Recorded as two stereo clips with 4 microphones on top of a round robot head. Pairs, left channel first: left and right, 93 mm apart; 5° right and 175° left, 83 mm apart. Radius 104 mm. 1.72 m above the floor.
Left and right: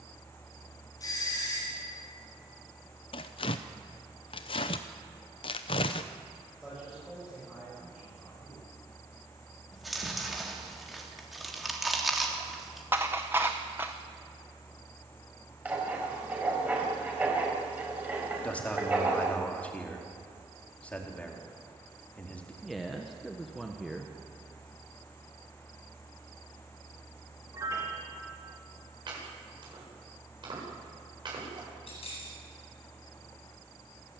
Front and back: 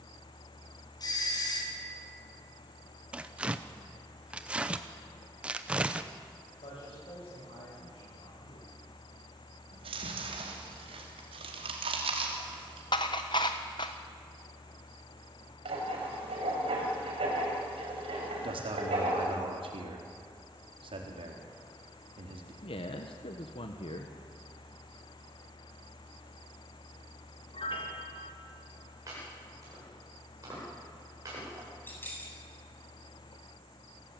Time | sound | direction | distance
1.0 | a doorbell | 30° left | 5.5 m
3.1 | tearing paper | 105° left | 0.7 m
6.6 | a man speaking | 10° left | 8.5 m
9.7 | chewing | straight behind | 3 m
12.9 | dishes clattering | 20° right | 0.7 m
15.7 | writing | 160° right | 6 m
18.4 | a man speaking | 165° left | 4 m
22.6 | a man speaking | straight ahead | 1.4 m
27.5 | a piano | 25° right | 3 m
29.1 | chopping | 130° right | 9.5 m
31.9 | keys jangling | 60° left | 9 m